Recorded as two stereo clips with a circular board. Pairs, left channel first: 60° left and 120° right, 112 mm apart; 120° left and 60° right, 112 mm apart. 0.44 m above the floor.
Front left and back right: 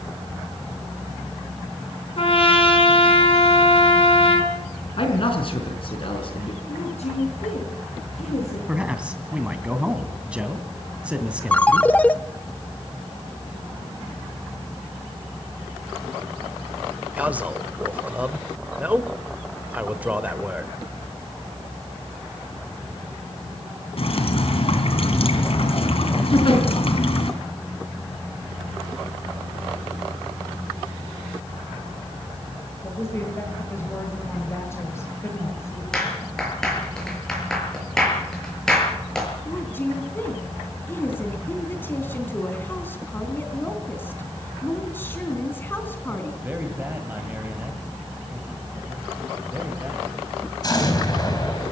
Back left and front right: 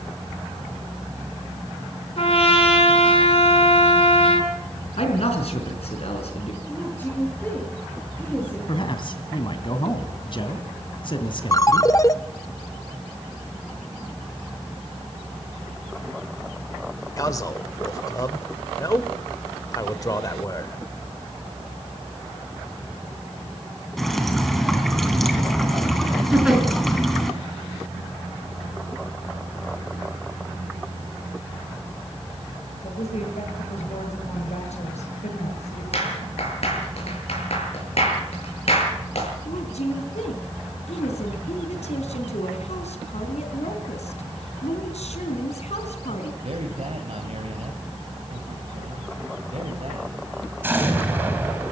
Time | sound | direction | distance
2.2 | a trumpet | 90° left | 4.5 m
5.0 | a man speaking | 95° left | 5 m
6.7 | a woman speaking | 45° left | 8 m
8.7 | a man speaking | 160° left | 2.5 m
11.5 | a ringtone | 125° left | 0.6 m
17.2 | a man speaking | 170° left | 1.4 m
24.0 | dripping | 30° left | 3 m
26.3 | a giggle | 20° left | 4.5 m
32.8 | a woman speaking | 125° left | 8.5 m
35.9 | a clap | 145° left | 7 m
39.5 | a woman speaking | 130° left | 3.5 m
46.4 | a man speaking | 50° right | 2 m
50.6 | an explosion | 10° left | 3.5 m